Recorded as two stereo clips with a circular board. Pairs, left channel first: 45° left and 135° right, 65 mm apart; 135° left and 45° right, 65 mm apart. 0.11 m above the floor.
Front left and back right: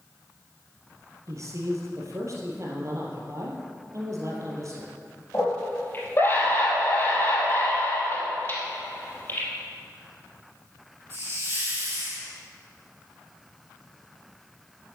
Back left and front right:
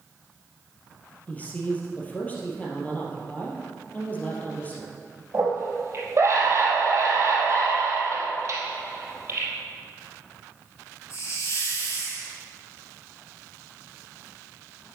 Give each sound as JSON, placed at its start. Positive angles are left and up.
{"t": 1.3, "sound": "a man speaking", "azimuth_deg": -165, "distance_m": 2.0}
{"t": 5.3, "sound": "a scream", "azimuth_deg": -5, "distance_m": 4.0}
{"t": 11.1, "sound": "a hiss", "azimuth_deg": 170, "distance_m": 3.0}